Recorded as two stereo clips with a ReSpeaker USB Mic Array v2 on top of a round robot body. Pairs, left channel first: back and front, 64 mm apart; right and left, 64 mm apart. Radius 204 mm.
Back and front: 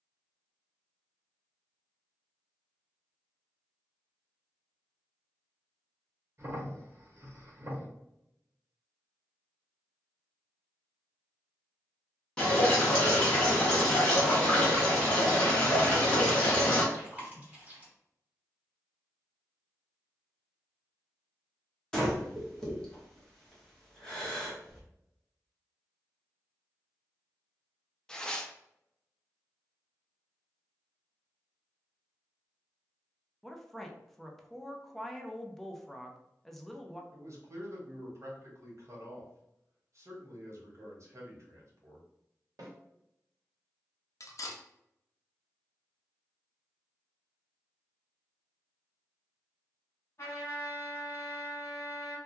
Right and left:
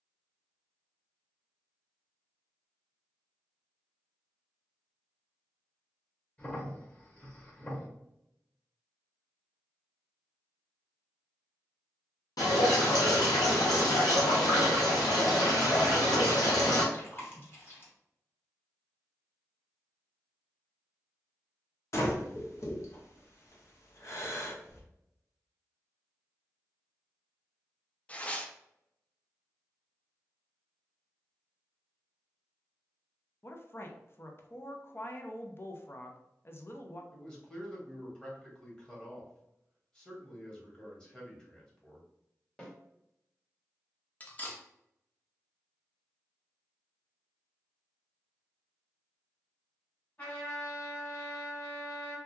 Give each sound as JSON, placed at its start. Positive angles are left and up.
{"t": 6.4, "sound": "a crack", "azimuth_deg": -30, "distance_m": 1.4}
{"t": 12.4, "sound": "dripping", "azimuth_deg": -105, "distance_m": 0.7}
{"t": 16.9, "sound": "chewing", "azimuth_deg": -60, "distance_m": 1.4}
{"t": 21.9, "sound": "breathing", "azimuth_deg": -105, "distance_m": 1.2}
{"t": 28.1, "sound": "tearing paper", "azimuth_deg": -120, "distance_m": 0.7}
{"t": 33.4, "sound": "a woman speaking", "azimuth_deg": -95, "distance_m": 0.7}
{"t": 37.1, "sound": "a man speaking", "azimuth_deg": -20, "distance_m": 1.3}
{"t": 42.6, "sound": "a snare drum", "azimuth_deg": -20, "distance_m": 1.2}
{"t": 44.2, "sound": "cutlery clinking", "azimuth_deg": -155, "distance_m": 0.6}
{"t": 50.2, "sound": "a trumpet", "azimuth_deg": -145, "distance_m": 1.4}